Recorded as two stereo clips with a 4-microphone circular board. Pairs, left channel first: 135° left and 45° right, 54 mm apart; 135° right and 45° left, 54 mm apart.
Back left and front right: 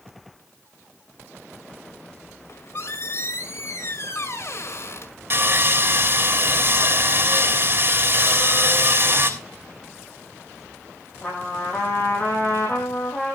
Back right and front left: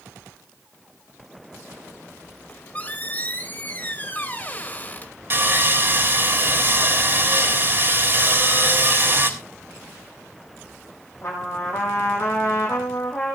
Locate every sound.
2.5 s a squeak: 170° left, 1.6 m
5.3 s sawing: straight ahead, 3 m
11.2 s a trumpet: 170° right, 5.5 m